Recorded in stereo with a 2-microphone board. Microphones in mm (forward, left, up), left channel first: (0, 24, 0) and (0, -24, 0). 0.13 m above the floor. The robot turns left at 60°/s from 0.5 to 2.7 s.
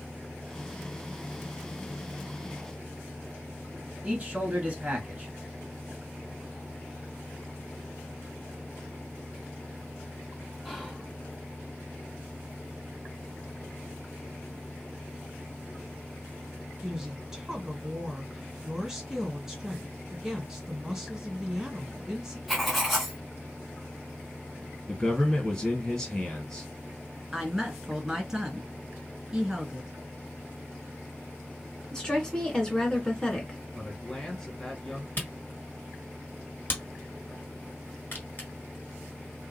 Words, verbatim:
Each shouldered his package. It is a tug of war, your skill and strength against the muscles of the animal inside. The government was in his hands. I must hold my tongue. He held it. It strikes me as rather pathetic. But a glance at that young...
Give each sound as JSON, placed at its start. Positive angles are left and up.
{"t": 4.0, "sound": "a man speaking", "side_deg": -30, "distance_m": 1.6}
{"t": 10.7, "sound": "whispering", "side_deg": 0, "distance_m": 1.1}
{"t": 16.8, "sound": "a woman speaking", "side_deg": -5, "distance_m": 1.7}
{"t": 22.5, "sound": "writing", "side_deg": 0, "distance_m": 1.2}
{"t": 24.9, "sound": "a man speaking", "side_deg": 5, "distance_m": 1.8}
{"t": 27.3, "sound": "a woman speaking", "side_deg": -5, "distance_m": 1.8}
{"t": 31.9, "sound": "a woman speaking", "side_deg": 15, "distance_m": 1.5}
{"t": 33.8, "sound": "a man speaking", "side_deg": 10, "distance_m": 1.9}
{"t": 35.2, "sound": "a camera shutter", "side_deg": 40, "distance_m": 1.5}